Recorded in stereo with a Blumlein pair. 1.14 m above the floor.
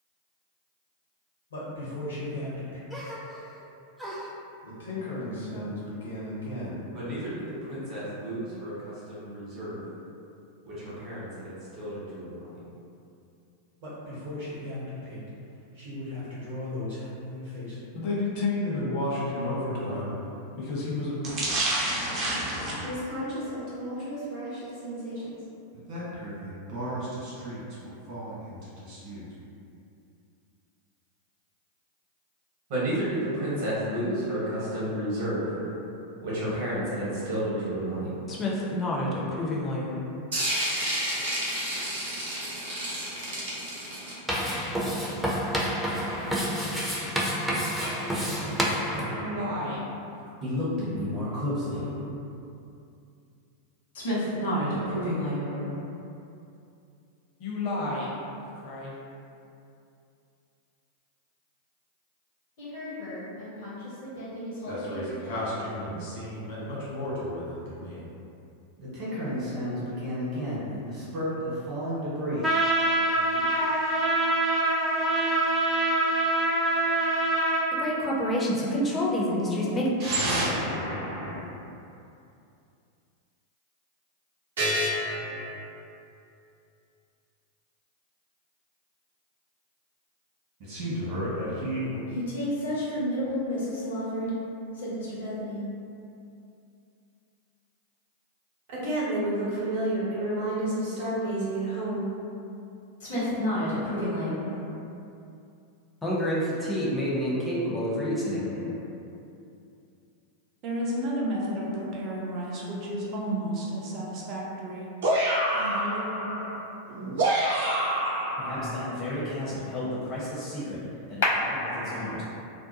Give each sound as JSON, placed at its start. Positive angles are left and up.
{"t": 1.5, "sound": "a man speaking", "azimuth_deg": 70, "distance_m": 0.9}
{"t": 2.9, "sound": "a gasp", "azimuth_deg": -5, "distance_m": 0.5}
{"t": 4.6, "sound": "a man speaking", "azimuth_deg": 65, "distance_m": 0.7}
{"t": 6.9, "sound": "a man speaking", "azimuth_deg": -35, "distance_m": 1.0}
{"t": 13.8, "sound": "a man speaking", "azimuth_deg": -50, "distance_m": 0.9}
{"t": 17.9, "sound": "a man speaking", "azimuth_deg": 45, "distance_m": 0.8}
{"t": 21.2, "sound": "a splash", "azimuth_deg": -30, "distance_m": 0.6}
{"t": 22.8, "sound": "a woman speaking", "azimuth_deg": -45, "distance_m": 0.7}
{"t": 25.7, "sound": "a man speaking", "azimuth_deg": -45, "distance_m": 1.3}
{"t": 32.7, "sound": "a man speaking", "azimuth_deg": -50, "distance_m": 1.1}
{"t": 38.3, "sound": "a woman speaking", "azimuth_deg": 20, "distance_m": 0.6}
{"t": 40.3, "sound": "frying", "azimuth_deg": -60, "distance_m": 0.8}
{"t": 44.3, "sound": "writing", "azimuth_deg": 0, "distance_m": 0.5}
{"t": 49.1, "sound": "a woman speaking", "azimuth_deg": -60, "distance_m": 0.8}
{"t": 50.4, "sound": "a man speaking", "azimuth_deg": -25, "distance_m": 0.7}
{"t": 54.0, "sound": "a woman speaking", "azimuth_deg": 60, "distance_m": 1.0}
{"t": 57.4, "sound": "a woman speaking", "azimuth_deg": 40, "distance_m": 0.7}
{"t": 62.6, "sound": "a woman speaking", "azimuth_deg": 50, "distance_m": 0.7}
{"t": 64.7, "sound": "a man speaking", "azimuth_deg": 55, "distance_m": 0.9}
{"t": 68.8, "sound": "a man speaking", "azimuth_deg": -40, "distance_m": 1.1}
{"t": 72.4, "sound": "a trumpet", "azimuth_deg": -5, "distance_m": 0.5}
{"t": 77.7, "sound": "a woman speaking", "azimuth_deg": 20, "distance_m": 0.5}
{"t": 80.0, "sound": "dripping", "azimuth_deg": -40, "distance_m": 1.1}
{"t": 84.6, "sound": "a buzzer", "azimuth_deg": -60, "distance_m": 0.8}
{"t": 90.6, "sound": "a man speaking", "azimuth_deg": -45, "distance_m": 1.3}
{"t": 92.1, "sound": "a woman speaking", "azimuth_deg": 60, "distance_m": 0.7}
{"t": 98.7, "sound": "a woman speaking", "azimuth_deg": -50, "distance_m": 0.9}
{"t": 103.0, "sound": "a woman speaking", "azimuth_deg": 70, "distance_m": 1.1}
{"t": 106.0, "sound": "a man speaking", "azimuth_deg": 10, "distance_m": 0.7}
{"t": 110.6, "sound": "a woman speaking", "azimuth_deg": -40, "distance_m": 0.5}
{"t": 115.0, "sound": "a shout", "azimuth_deg": -65, "distance_m": 0.8}
{"t": 118.4, "sound": "a man speaking", "azimuth_deg": 30, "distance_m": 0.7}
{"t": 121.2, "sound": "a clap", "azimuth_deg": 60, "distance_m": 0.9}